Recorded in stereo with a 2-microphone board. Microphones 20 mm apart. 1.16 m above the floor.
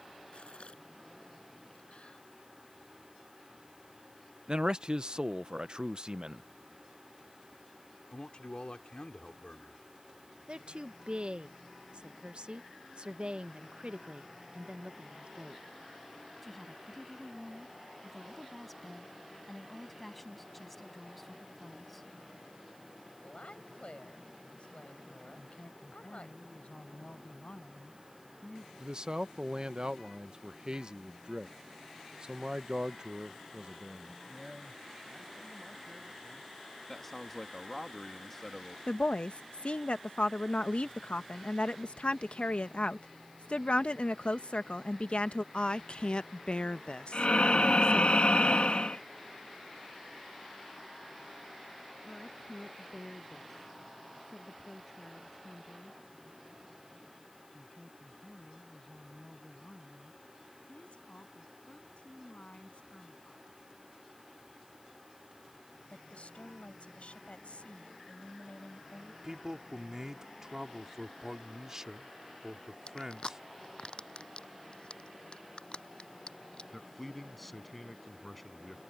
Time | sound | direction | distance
0.3 | a gasp | 60° left (ahead or behind) | ?
4.5 | a man speaking | 45° right (ahead or behind) | ?
8.1 | a man speaking | 55° left (ahead or behind) | ?
10.5 | a woman speaking | 60° right (ahead or behind) | ?
16.4 | a woman speaking | 5° left (ahead or behind) | ?
23.2 | a woman speaking | 70° left (ahead or behind) | ?
25.4 | a man speaking | 65° left (ahead or behind) | ?
28.8 | a man speaking | 40° right (ahead or behind) | ?
34.2 | a man speaking | 10° right (ahead or behind) | ?
36.9 | a man speaking | 10° left (ahead or behind) | ?
38.9 | a woman speaking | 70° left (ahead or behind) | ?
45.5 | a woman speaking | 50° left (ahead or behind) | ?
47.1 | breathing | 70° left (ahead or behind) | ?
52.0 | a woman speaking | 10° left (ahead or behind) | ?
57.5 | a man speaking | 30° left (ahead or behind) | ?
60.7 | a woman speaking | 75° left (ahead or behind) | ?
65.9 | a woman speaking | 80° left | ?
69.2 | a man speaking | 30° right (ahead or behind) | ?
72.9 | crushing | 45° left (ahead or behind) | ?
76.7 | a man speaking | 5° left (ahead or behind) | ?